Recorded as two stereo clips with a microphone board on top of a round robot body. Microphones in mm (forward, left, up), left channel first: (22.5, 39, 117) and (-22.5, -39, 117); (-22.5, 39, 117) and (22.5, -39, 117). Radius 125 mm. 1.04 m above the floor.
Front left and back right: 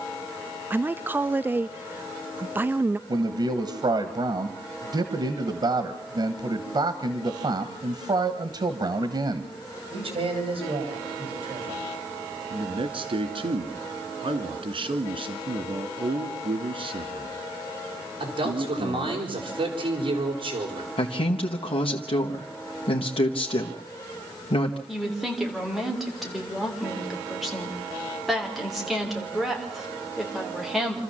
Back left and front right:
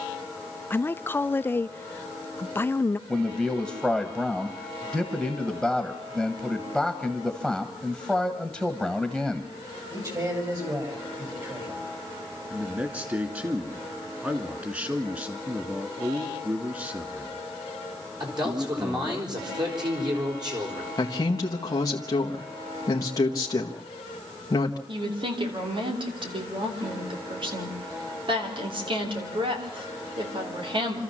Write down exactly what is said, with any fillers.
I might call it a, a bio... When the veal is fried brown, dip it into the batter, then put it back into the fat and fry it until brown again. Each man in his way. And the next day, too, I want to show you something of our old River Severn. Adults with the minds of thirteen-year-old children. I came to the closet door and stood still. Not. You would think it romantic to be welcoming a person fat and scant of breath, if I were him.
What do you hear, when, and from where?
0.7 s a woman speaking: straight behind, 0.6 m
3.1 s a man speaking: 145° right, 1.7 m
9.9 s a man speaking: 110° right, 5.5 m
12.5 s a man speaking: 135° right, 2.5 m
18.2 s a man speaking: 100° right, 5 m
21.0 s a man speaking: 70° left, 1.2 m
24.9 s a woman speaking: 30° right, 3.5 m